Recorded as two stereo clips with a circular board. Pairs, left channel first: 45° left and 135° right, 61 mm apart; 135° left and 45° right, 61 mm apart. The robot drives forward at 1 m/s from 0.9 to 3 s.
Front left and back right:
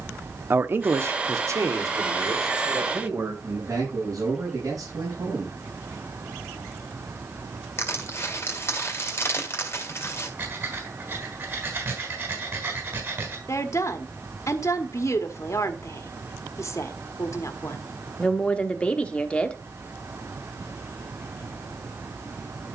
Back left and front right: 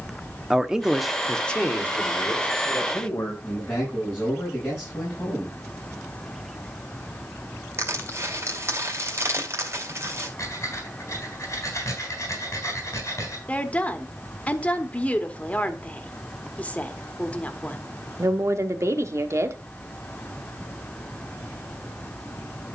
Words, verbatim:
Our English has changed for the years, so that anywhere when the banquet was over, the guests went home. They're done, and done beautifully, aren't they? He said, holding up one. No more than the baby here did.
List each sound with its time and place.
0.5 s a man speaking: 120° right, 0.8 m; by 3.3 s 170° right, 2.5 m
3.4 s a man speaking: 160° right, 5.5 m
7.8 s crushing: straight ahead, 2.5 m
10.4 s breathing: 175° left, 3.5 m
13.5 s a woman speaking: 70° left, 1.4 m
18.2 s a woman speaking: 25° right, 1.2 m